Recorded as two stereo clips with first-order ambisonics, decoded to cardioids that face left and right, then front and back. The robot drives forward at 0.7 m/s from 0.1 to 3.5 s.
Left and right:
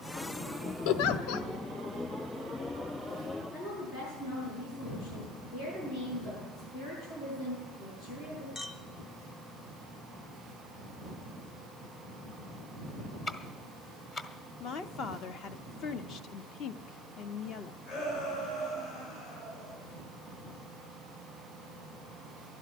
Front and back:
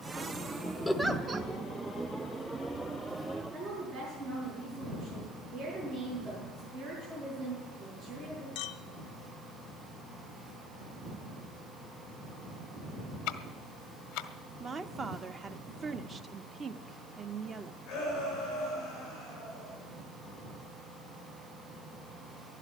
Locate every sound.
0.8 s a giggle: 80° left, 0.8 m; by 1.5 s 115° left, 0.8 m
3.5 s a woman speaking: 115° left, 8 m
8.6 s a clink: 20° left, 1.2 m
13.3 s ticking: 25° left, 1.0 m
14.6 s a woman speaking: 120° left, 0.6 m
17.9 s a shout: 55° left, 9.5 m